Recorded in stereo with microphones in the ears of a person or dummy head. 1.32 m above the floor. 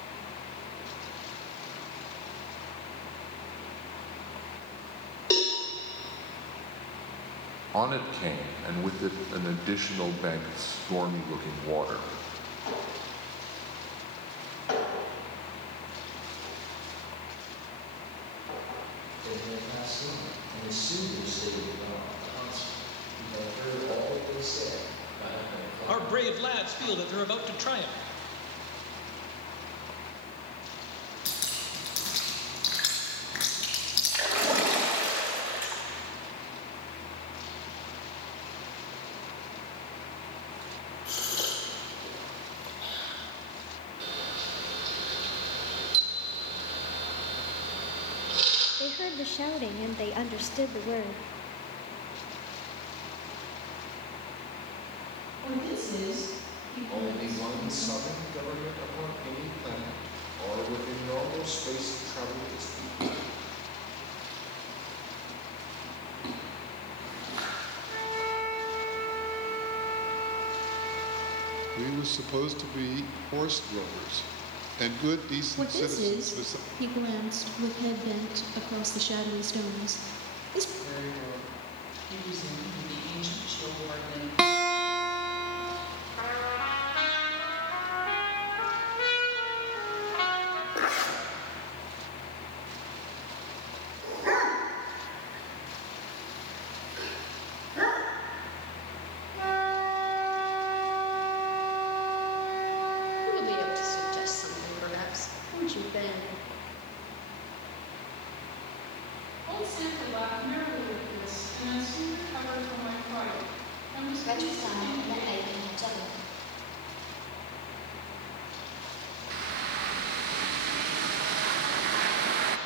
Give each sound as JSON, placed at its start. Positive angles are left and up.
{"t": 5.3, "sound": "a cowbell", "side_deg": 20, "distance_m": 3.5}
{"t": 7.7, "sound": "a man speaking", "side_deg": -20, "distance_m": 1.1}
{"t": 12.7, "sound": "a clink", "side_deg": 60, "distance_m": 5.0}
{"t": 19.2, "sound": "a man speaking", "side_deg": -40, "distance_m": 6.0}
{"t": 25.9, "sound": "a man speaking", "side_deg": 65, "distance_m": 1.3}
{"t": 31.2, "sound": "dripping", "side_deg": 70, "distance_m": 4.0}
{"t": 34.1, "sound": "a splash", "side_deg": -15, "distance_m": 3.0}
{"t": 41.0, "sound": "a gasp", "side_deg": 15, "distance_m": 5.5}
{"t": 44.0, "sound": "a camera shutter", "side_deg": -40, "distance_m": 2.0}
{"t": 48.8, "sound": "a woman speaking", "side_deg": 40, "distance_m": 0.6}
{"t": 55.4, "sound": "a woman speaking", "side_deg": -10, "distance_m": 7.0}
{"t": 56.9, "sound": "a man speaking", "side_deg": -5, "distance_m": 2.5}
{"t": 62.8, "sound": "a drawer", "side_deg": -20, "distance_m": 3.5}
{"t": 67.9, "sound": "a flute", "side_deg": -45, "distance_m": 7.0}
{"t": 71.8, "sound": "a man speaking", "side_deg": -45, "distance_m": 0.8}
{"t": 75.6, "sound": "a woman speaking", "side_deg": -70, "distance_m": 1.2}
{"t": 80.8, "sound": "a woman speaking", "side_deg": 20, "distance_m": 5.0}
{"t": 84.4, "sound": "a guitar", "side_deg": 0, "distance_m": 0.8}
{"t": 86.2, "sound": "a trumpet", "side_deg": 35, "distance_m": 1.7}
{"t": 90.8, "sound": "a zipper", "side_deg": 60, "distance_m": 1.5}
{"t": 94.0, "sound": "a dog barking", "side_deg": -10, "distance_m": 7.5}
{"t": 99.3, "sound": "a flute", "side_deg": 50, "distance_m": 5.5}
{"t": 103.3, "sound": "a woman speaking", "side_deg": 80, "distance_m": 1.8}
{"t": 109.5, "sound": "a woman speaking", "side_deg": -25, "distance_m": 6.0}
{"t": 114.2, "sound": "a woman speaking", "side_deg": 50, "distance_m": 5.5}
{"t": 119.3, "sound": "a bird", "side_deg": -55, "distance_m": 0.7}